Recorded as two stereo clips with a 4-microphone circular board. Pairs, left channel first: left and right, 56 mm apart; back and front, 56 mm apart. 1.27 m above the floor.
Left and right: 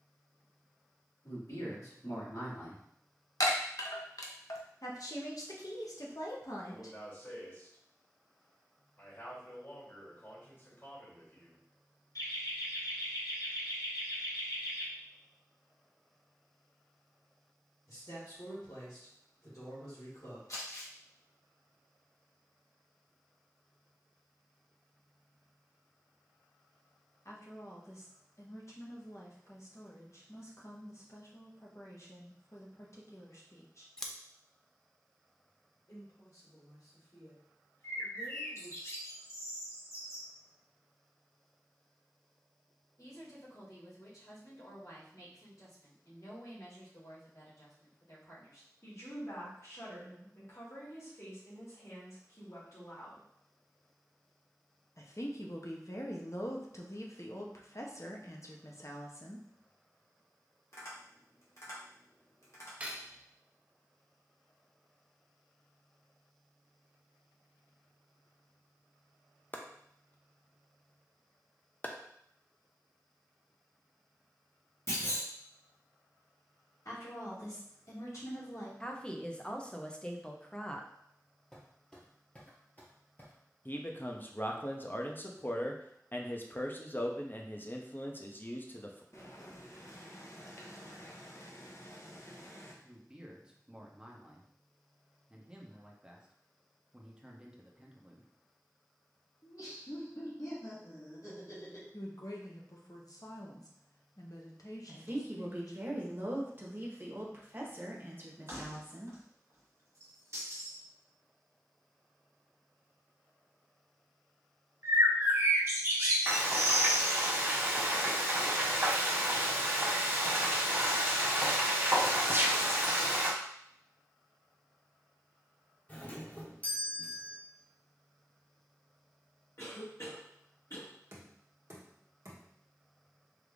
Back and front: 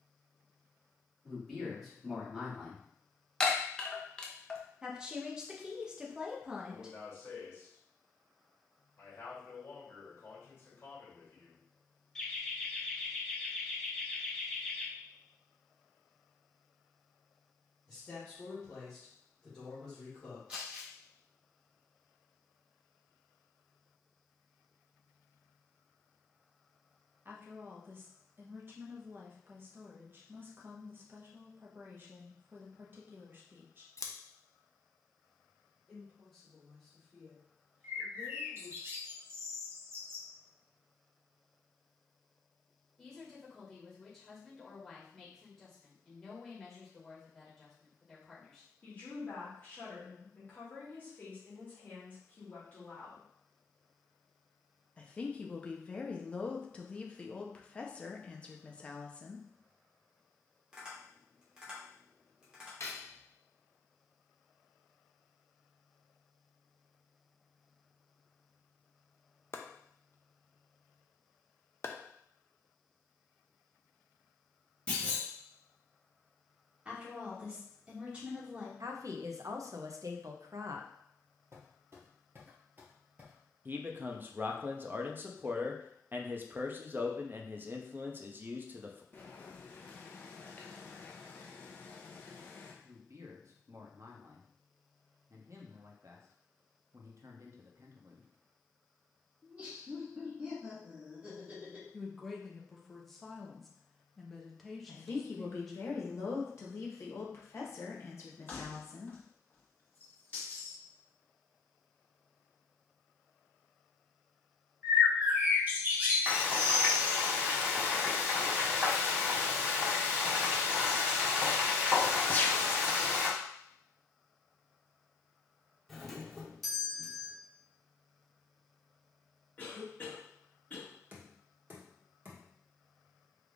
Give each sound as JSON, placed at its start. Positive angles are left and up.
{"t": 1.2, "sound": "a man speaking", "azimuth_deg": 95, "distance_m": 2.5}
{"t": 3.4, "sound": "a chime", "azimuth_deg": 105, "distance_m": 0.7}
{"t": 4.8, "sound": "a woman speaking", "azimuth_deg": 80, "distance_m": 0.9}
{"t": 6.7, "sound": "a man speaking", "azimuth_deg": 130, "distance_m": 2.5}
{"t": 12.2, "sound": "laughter", "azimuth_deg": 100, "distance_m": 1.3}
{"t": 17.9, "sound": "a man speaking", "azimuth_deg": 105, "distance_m": 2.0}
{"t": 20.5, "sound": "crumpling", "azimuth_deg": 75, "distance_m": 2.5}
{"t": 27.2, "sound": "a woman speaking", "azimuth_deg": 55, "distance_m": 1.0}
{"t": 34.0, "sound": "scissors", "azimuth_deg": 170, "distance_m": 0.6}
{"t": 35.9, "sound": "a woman speaking", "azimuth_deg": 100, "distance_m": 2.5}
{"t": 37.8, "sound": "a bird", "azimuth_deg": 50, "distance_m": 0.9}
{"t": 43.0, "sound": "a woman speaking", "azimuth_deg": 100, "distance_m": 2.0}
{"t": 48.8, "sound": "a woman speaking", "azimuth_deg": 120, "distance_m": 2.5}
{"t": 55.0, "sound": "a woman speaking", "azimuth_deg": 115, "distance_m": 0.7}
{"t": 60.7, "sound": "tapping", "azimuth_deg": 75, "distance_m": 1.6}
{"t": 62.8, "sound": "cutlery clinking", "azimuth_deg": -155, "distance_m": 0.7}
{"t": 69.5, "sound": "chopping", "azimuth_deg": 150, "distance_m": 0.5}
{"t": 74.9, "sound": "a clunk", "azimuth_deg": 115, "distance_m": 2.0}
{"t": 76.8, "sound": "a woman speaking", "azimuth_deg": 75, "distance_m": 2.0}
{"t": 78.8, "sound": "a woman speaking", "azimuth_deg": 20, "distance_m": 0.6}
{"t": 81.5, "sound": "footsteps", "azimuth_deg": 10, "distance_m": 1.9}
{"t": 83.7, "sound": "a man speaking", "azimuth_deg": 45, "distance_m": 0.6}
{"t": 89.1, "sound": "boiling", "azimuth_deg": 125, "distance_m": 0.8}
{"t": 92.8, "sound": "a man speaking", "azimuth_deg": -15, "distance_m": 0.8}
{"t": 99.4, "sound": "laughter", "azimuth_deg": 70, "distance_m": 1.7}
{"t": 101.9, "sound": "a woman speaking", "azimuth_deg": 95, "distance_m": 1.0}
{"t": 104.9, "sound": "a woman speaking", "azimuth_deg": -145, "distance_m": 1.1}
{"t": 108.5, "sound": "keys jangling", "azimuth_deg": -125, "distance_m": 1.4}
{"t": 114.8, "sound": "a bird", "azimuth_deg": -50, "distance_m": 1.1}
{"t": 116.3, "sound": "frying", "azimuth_deg": -45, "distance_m": 1.4}
{"t": 122.3, "sound": "a gunshot", "azimuth_deg": -130, "distance_m": 0.5}
{"t": 125.9, "sound": "a doorbell", "azimuth_deg": 100, "distance_m": 0.8}
{"t": 129.6, "sound": "a cough", "azimuth_deg": 120, "distance_m": 1.9}
{"t": 131.1, "sound": "knocking", "azimuth_deg": -50, "distance_m": 1.1}